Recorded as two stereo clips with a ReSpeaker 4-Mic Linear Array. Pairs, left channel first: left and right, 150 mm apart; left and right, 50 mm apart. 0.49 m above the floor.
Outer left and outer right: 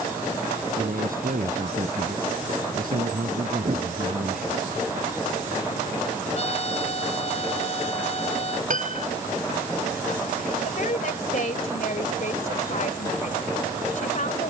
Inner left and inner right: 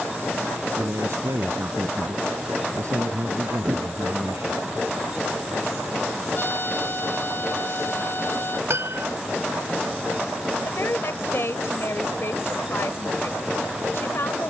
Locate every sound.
0.8 s a man speaking: 75° right (ahead or behind)
3.6 s a whoosh: 75° right (ahead or behind)
6.3 s a trumpet: 45° left (ahead or behind)
8.7 s a piano: 65° right (ahead or behind)
10.7 s a woman speaking: 60° left (ahead or behind)